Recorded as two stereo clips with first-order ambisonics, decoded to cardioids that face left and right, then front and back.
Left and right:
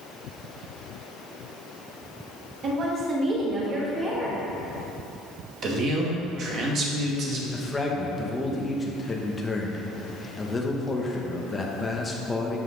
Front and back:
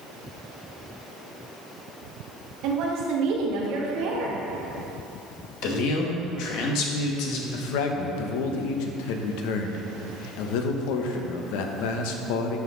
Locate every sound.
2.6 s a woman speaking: 145° right, 2.0 m; by 4.4 s 160° right, 2.5 m
5.6 s a man speaking: 35° right, 1.6 m
7.5 s a man speaking: 10° left, 1.0 m